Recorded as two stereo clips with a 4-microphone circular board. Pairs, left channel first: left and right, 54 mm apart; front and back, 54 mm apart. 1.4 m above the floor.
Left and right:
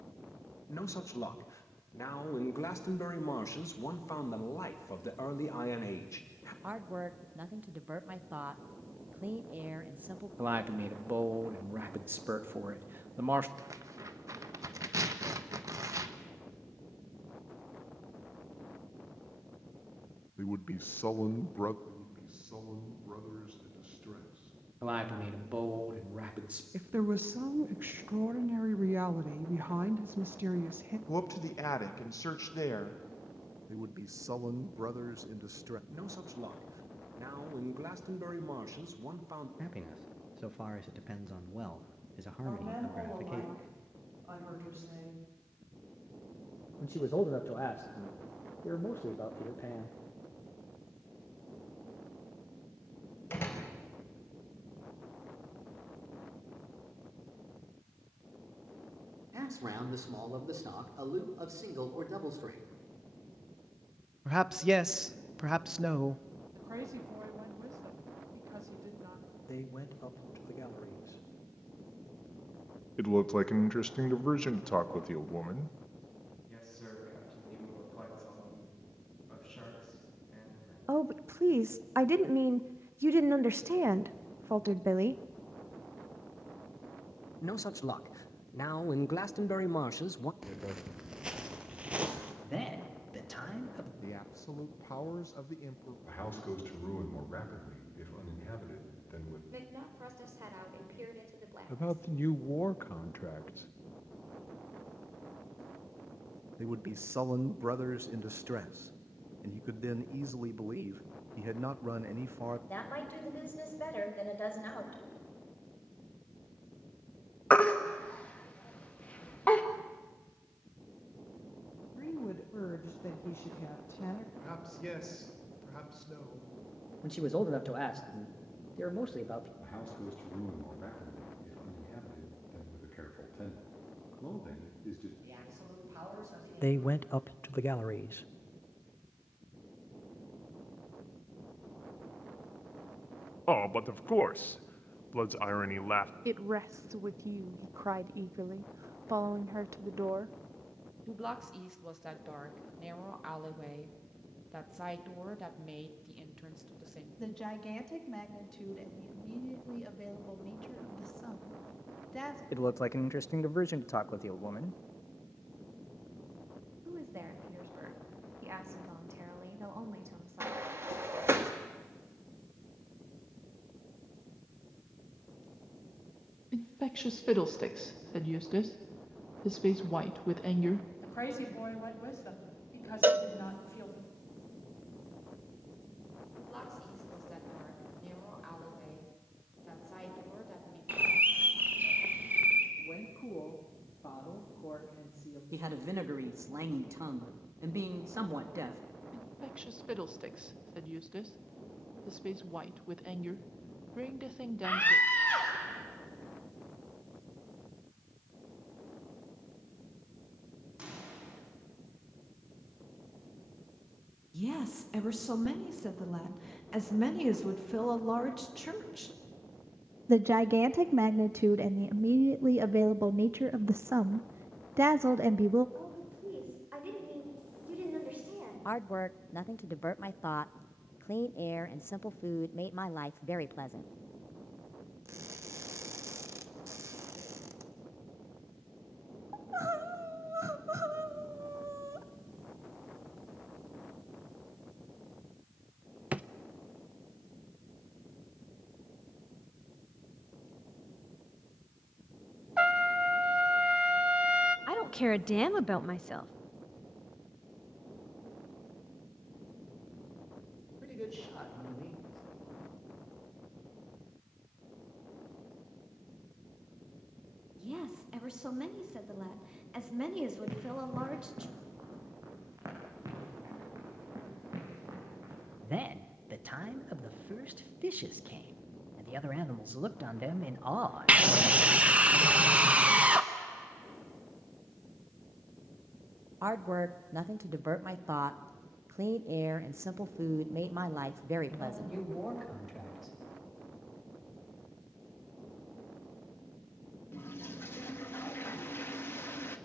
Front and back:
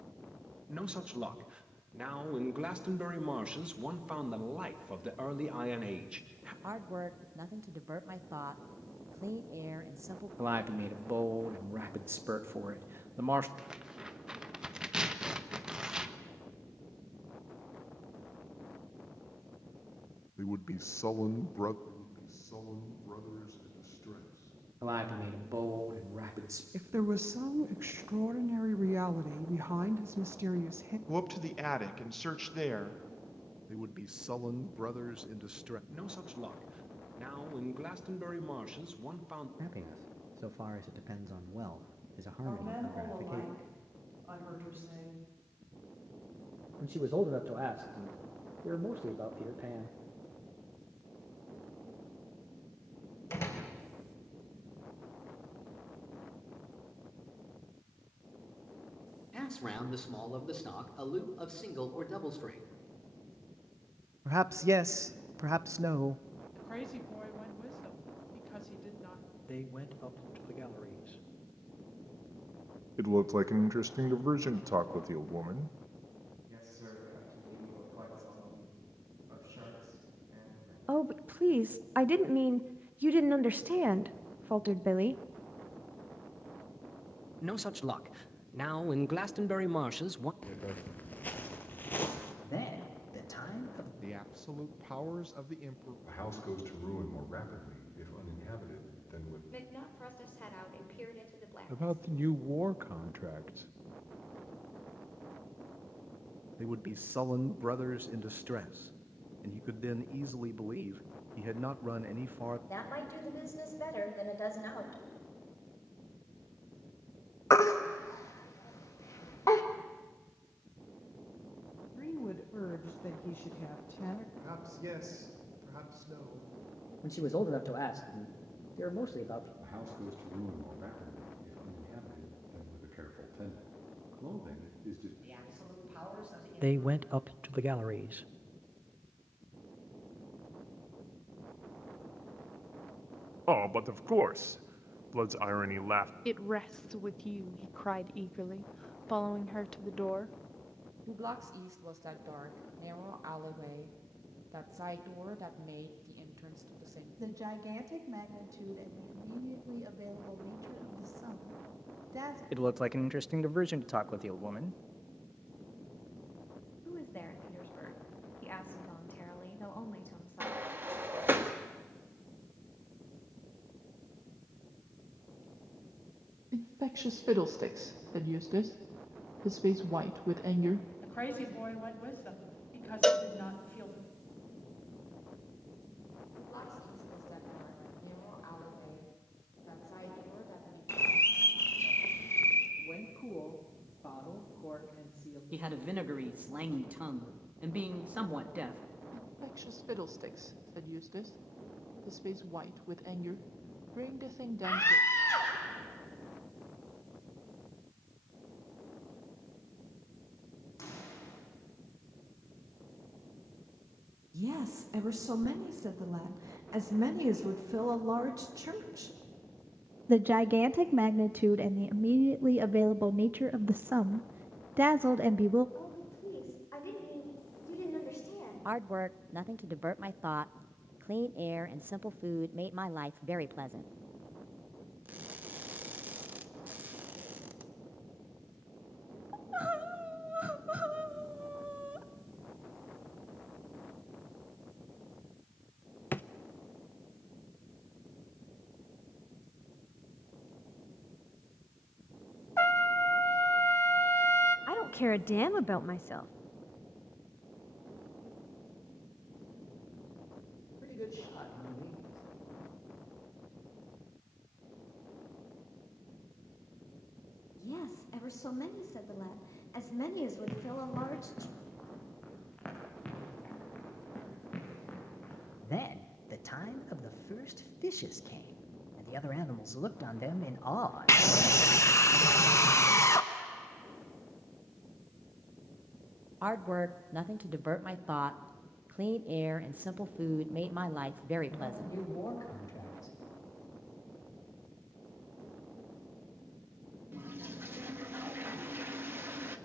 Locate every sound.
0.7 s a man speaking: 110° left, 2.5 m
6.6 s a woman speaking: 150° right, 1.2 m
10.4 s a man speaking: 135° right, 1.6 m
13.6 s tearing paper: 105° right, 1.4 m
20.4 s a man speaking: 35° left, 1.0 m
21.9 s a man speaking: 20° right, 4.5 m
24.8 s a man speaking: 155° right, 3 m
26.7 s a woman speaking: 140° right, 1.2 m
31.1 s a man speaking: 85° left, 1.7 m
33.7 s a man speaking: 105° right, 0.8 m
35.9 s a man speaking: 105° right, 1.8 m
39.6 s a man speaking: 170° right, 1.0 m
42.5 s a woman speaking: 130° right, 7.5 m
46.8 s a man speaking: 135° left, 1.8 m
53.3 s a door slam: 40° left, 4.5 m
59.3 s a man speaking: 80° right, 3.5 m
64.2 s a man speaking: 170° right, 0.7 m
66.5 s a woman speaking: 85° right, 2.5 m
69.5 s a man speaking: 65° left, 2 m
73.0 s a man speaking: 165° left, 1.3 m
76.5 s a man speaking: 170° left, 8.5 m
80.9 s a woman speaking: 125° right, 0.9 m
87.4 s a man speaking: 95° left, 0.7 m
90.4 s footsteps: 15° right, 1.5 m; by 92.3 s 40° right, 2 m
92.4 s a man speaking: straight ahead, 3 m
94.0 s a man speaking: 100° left, 1.0 m
96.0 s a man speaking: 35° left, 5 m
99.5 s a woman speaking: 60° right, 4.5 m
101.7 s a man speaking: 135° left, 0.9 m
106.6 s a man speaking: 130° right, 0.9 m
112.7 s a woman speaking: 35° left, 5.5 m
117.5 s a baby crying: 25° left, 1.9 m
122.0 s a woman speaking: 50° left, 1.7 m
124.4 s a man speaking: 170° left, 4 m
127.0 s a man speaking: 10° left, 1.7 m
129.6 s a man speaking: 155° left, 2.5 m
135.2 s a man speaking: 110° right, 9.5 m
136.6 s a man speaking: 125° left, 0.7 m
143.5 s a man speaking: 140° left, 0.6 m
146.2 s a woman speaking: 80° right, 0.6 m
151.1 s a woman speaking: 175° right, 2.5 m
157.2 s a woman speaking: 170° left, 3 m
162.5 s a man speaking: 95° left, 0.6 m
166.8 s a woman speaking: 55° right, 2.5 m
170.4 s a sliding door: 130° right, 1.9 m
176.5 s a woman speaking: 165° left, 1.2 m
181.0 s a woman speaking: 55° left, 5 m
183.0 s a cowbell: 75° right, 0.7 m
186.4 s a woman speaking: straight ahead, 5 m
190.9 s a bird: 35° right, 2 m
192.8 s a woman speaking: 55° left, 3 m
195.5 s a man speaking: 120° right, 2 m
199.1 s a woman speaking: 160° right, 1.2 m
204.6 s a scream: 35° left, 6.5 m
210.8 s a pop: 25° right, 8.5 m
214.3 s a woman speaking: 175° left, 2 m
220.1 s a woman speaking: 130° right, 0.5 m
225.8 s a woman speaking: 30° right, 6.5 m
228.7 s a woman speaking: 130° left, 0.6 m
235.1 s crushing: 120° right, 1.2 m
239.3 s crying: 115° right, 1.1 m
246.1 s a drawer: 40° right, 0.6 m
252.6 s a trumpet: 30° right, 1.3 m
254.7 s a woman speaking: 15° left, 0.5 m
260.8 s a man speaking: straight ahead, 5.5 m
267.6 s a woman speaking: 15° right, 3 m
270.5 s running footsteps: 90° right, 5 m; by 275.5 s 60° right, 9 m
275.6 s a man speaking: 30° right, 1.3 m
281.1 s a scream: 25° right, 1.0 m
286.4 s a woman speaking: 120° right, 1.3 m
291.5 s a man speaking: 5° right, 6.5 m
297.1 s a toilet flushing: 135° left, 1.4 m